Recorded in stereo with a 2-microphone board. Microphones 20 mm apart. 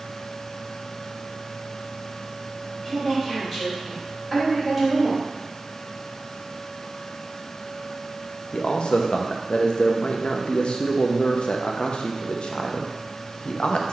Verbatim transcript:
Can that carriage okay? Everybody got your window? He also thought that as there might not be a suitable nurse at Agashi for the child, he ought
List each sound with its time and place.
2.9 s a woman speaking: 5° right (ahead or behind), 2.0 m
8.5 s a man speaking: 70° left (ahead or behind), 0.6 m